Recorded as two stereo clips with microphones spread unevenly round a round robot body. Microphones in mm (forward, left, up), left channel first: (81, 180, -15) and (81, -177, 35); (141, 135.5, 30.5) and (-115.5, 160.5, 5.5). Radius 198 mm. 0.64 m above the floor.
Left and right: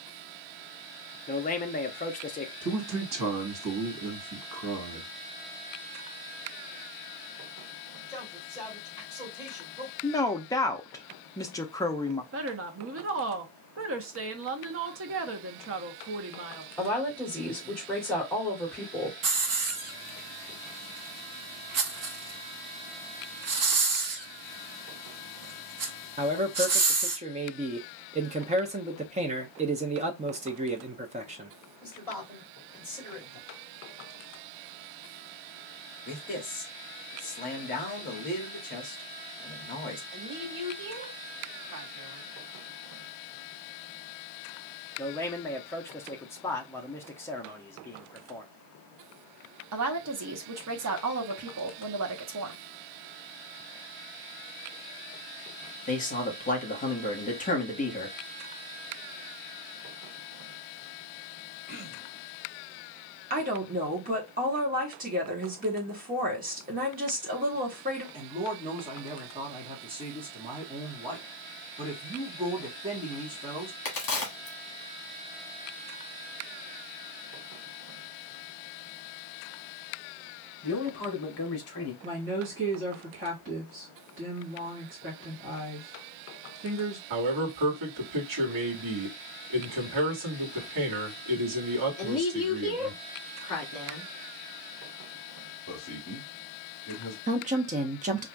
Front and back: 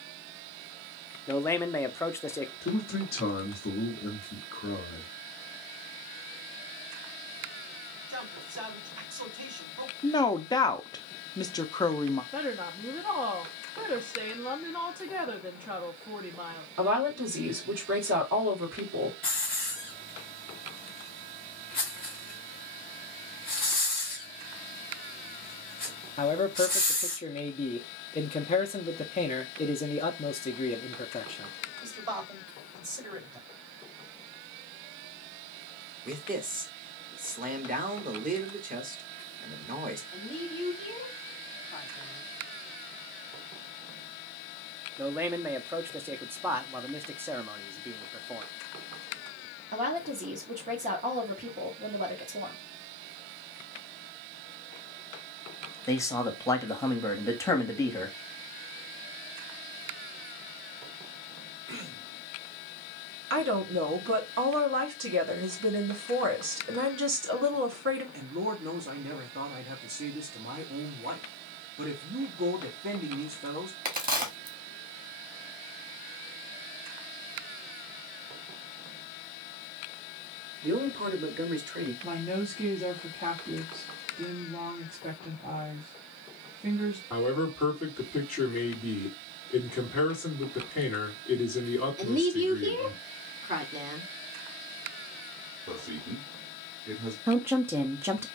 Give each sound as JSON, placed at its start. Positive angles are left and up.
{"t": 1.3, "sound": "a man speaking", "azimuth_deg": 75, "distance_m": 0.6}
{"t": 2.6, "sound": "a man speaking", "azimuth_deg": -65, "distance_m": 1.5}
{"t": 8.1, "sound": "a man speaking", "azimuth_deg": 170, "distance_m": 3.0}
{"t": 10.0, "sound": "a woman speaking", "azimuth_deg": 60, "distance_m": 0.5}
{"t": 12.3, "sound": "a woman speaking", "azimuth_deg": -120, "distance_m": 0.7}
{"t": 16.8, "sound": "a woman speaking", "azimuth_deg": 175, "distance_m": 2.5}
{"t": 19.2, "sound": "a hiss", "azimuth_deg": -100, "distance_m": 1.1}
{"t": 26.2, "sound": "a man speaking", "azimuth_deg": -30, "distance_m": 0.5}
{"t": 31.8, "sound": "a man speaking", "azimuth_deg": 170, "distance_m": 3.0}
{"t": 36.0, "sound": "a man speaking", "azimuth_deg": 140, "distance_m": 1.2}
{"t": 40.1, "sound": "a woman speaking", "azimuth_deg": -80, "distance_m": 1.5}
{"t": 45.0, "sound": "a man speaking", "azimuth_deg": 130, "distance_m": 0.6}
{"t": 49.7, "sound": "a woman speaking", "azimuth_deg": -135, "distance_m": 0.8}
{"t": 55.9, "sound": "a man speaking", "azimuth_deg": 75, "distance_m": 1.2}
{"t": 61.7, "sound": "throat clearing", "azimuth_deg": 145, "distance_m": 1.9}
{"t": 63.3, "sound": "a woman speaking", "azimuth_deg": -160, "distance_m": 0.9}
{"t": 68.1, "sound": "a man speaking", "azimuth_deg": -170, "distance_m": 1.1}
{"t": 73.8, "sound": "a crack", "azimuth_deg": 130, "distance_m": 1.8}
{"t": 80.6, "sound": "a man speaking", "azimuth_deg": 135, "distance_m": 1.4}
{"t": 82.0, "sound": "a woman speaking", "azimuth_deg": -135, "distance_m": 1.3}
{"t": 87.1, "sound": "a man speaking", "azimuth_deg": -110, "distance_m": 1.5}
{"t": 92.0, "sound": "a woman speaking", "azimuth_deg": 125, "distance_m": 1.8}
{"t": 95.7, "sound": "a man speaking", "azimuth_deg": 145, "distance_m": 1.7}
{"t": 97.3, "sound": "a woman speaking", "azimuth_deg": -145, "distance_m": 0.5}